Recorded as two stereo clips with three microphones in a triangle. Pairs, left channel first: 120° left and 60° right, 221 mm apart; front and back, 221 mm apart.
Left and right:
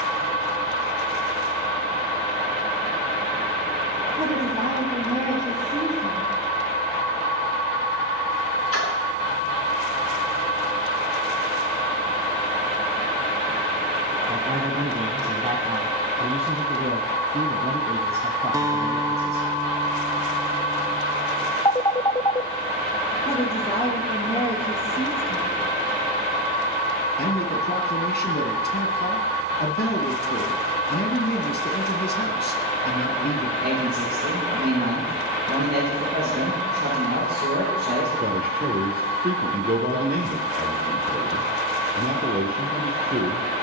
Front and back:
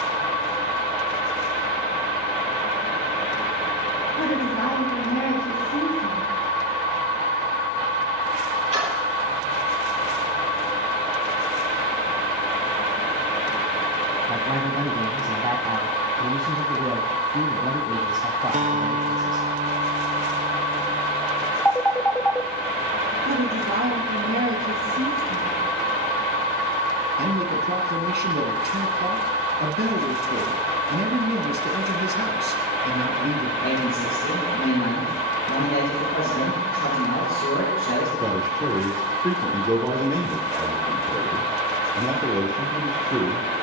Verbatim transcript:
What a desire for Mary to see him. Like every other day, it was at that hour, the nations of the world, through the bloody ages, have fought for the little princess. What a desire for Mary to see him. I make a proclamation that at ten o'clock a bell will toll, and every man is to enter his house and not leave it. eighteen sixty, May ninth, nominated for president, Cardinal Sir Charles de Gaulle. Scottish cherries frequently go by the name of Agassiz cherry, and appellation that is true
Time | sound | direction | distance
4.2 | a woman speaking | straight ahead | 4 m
8.7 | a splash | 120° left | 6 m
14.3 | a man speaking | 110° right | 1.6 m
18.5 | a guitar | 130° right | 0.6 m
21.6 | a phone ringing | 75° left | 0.7 m
23.2 | a woman speaking | 175° right | 4.5 m
27.2 | a man speaking | 150° left | 2.5 m
33.6 | a man speaking | 20° right | 10 m
38.2 | a man speaking | 105° right | 4.5 m